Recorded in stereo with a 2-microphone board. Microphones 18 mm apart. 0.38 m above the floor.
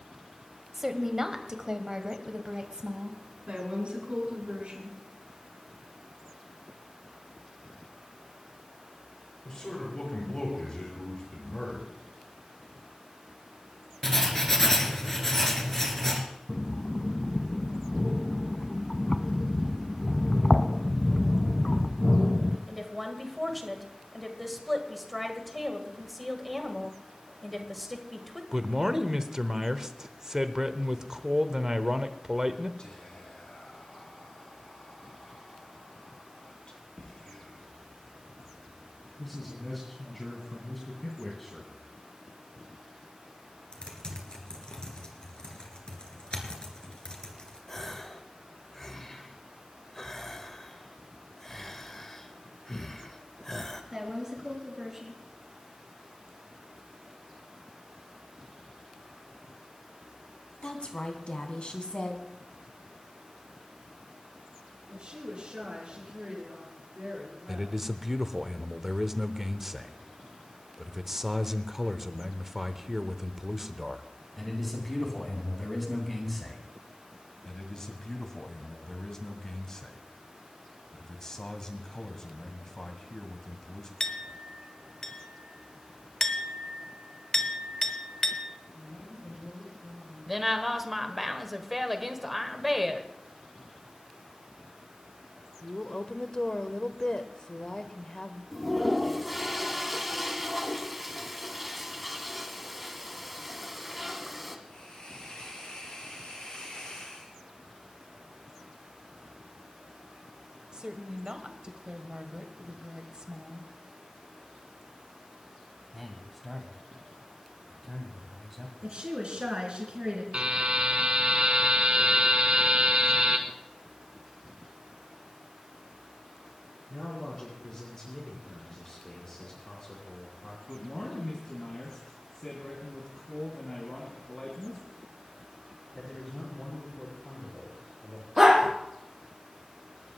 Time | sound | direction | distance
0.7 | a woman speaking | 10° right (ahead or behind) | 1.6 m
3.5 | a woman speaking | 75° right (ahead or behind) | 7 m
9.4 | a man speaking | 35° left (ahead or behind) | 8.5 m
14.0 | writing | 25° left (ahead or behind) | 2.5 m
16.5 | breathing | 50° left (ahead or behind) | 0.9 m
22.7 | a woman speaking | 10° right (ahead or behind) | 1.9 m
28.5 | a man speaking | 30° right (ahead or behind) | 0.9 m
32.8 | whispering | 55° left (ahead or behind) | 3.5 m
39.2 | a man speaking | 10° left (ahead or behind) | 2.5 m
43.7 | typing on a keyboard | 55° left (ahead or behind) | 2.5 m
47.7 | a gasp | 25° left (ahead or behind) | 1.2 m
53.9 | a woman speaking | 20° right (ahead or behind) | 5 m
60.6 | a woman speaking | 70° left (ahead or behind) | 2.5 m
64.9 | a woman speaking | 50° right (ahead or behind) | 6 m
67.5 | a man speaking | 20° right (ahead or behind) | 0.8 m
74.4 | a man speaking | centre (ahead or behind) | 4 m
77.5 | a man speaking | 35° left (ahead or behind) | 2.0 m
84.0 | a clink | 30° left (ahead or behind) | 1.0 m
88.7 | a woman speaking | 70° left (ahead or behind) | 9.5 m
90.3 | a woman speaking | 15° right (ahead or behind) | 1.4 m
95.6 | a woman speaking | 40° left (ahead or behind) | 1.1 m
98.5 | a toilet flushing | 10° right (ahead or behind) | 1.7 m
104.7 | a hiss | 60° left (ahead or behind) | 7.5 m
110.7 | a woman speaking | 50° right (ahead or behind) | 1.7 m
115.9 | a man speaking | 5° left (ahead or behind) | 2 m
118.8 | a woman speaking | 70° right (ahead or behind) | 4 m
120.3 | a buzzer | 80° right | 2.0 m
126.9 | a man speaking | 35° left (ahead or behind) | 6 m
130.7 | a man speaking | 35° left (ahead or behind) | 3.5 m
135.9 | a man speaking | 25° left (ahead or behind) | 8 m
138.4 | a dog barking | 30° right (ahead or behind) | 3.5 m